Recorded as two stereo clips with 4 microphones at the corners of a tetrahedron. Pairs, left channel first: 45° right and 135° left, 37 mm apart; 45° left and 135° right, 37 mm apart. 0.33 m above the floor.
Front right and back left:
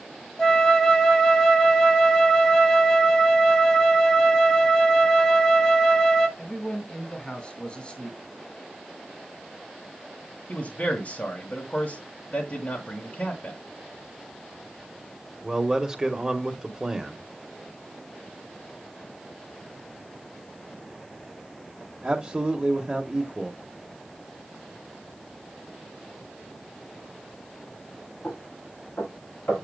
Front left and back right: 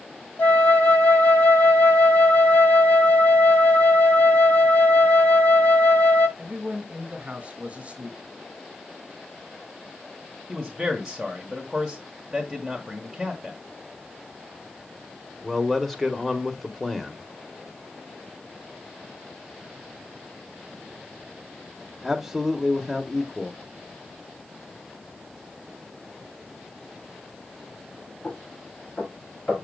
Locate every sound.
0.4 s a flute: 30° left, 1.4 m
6.4 s a man speaking: 90° right, 1.7 m
10.5 s a man speaking: 40° right, 1.6 m
15.4 s a man speaking: 125° left, 1.2 m
22.0 s a man speaking: 155° left, 0.9 m
28.2 s knocking: 10° right, 5 m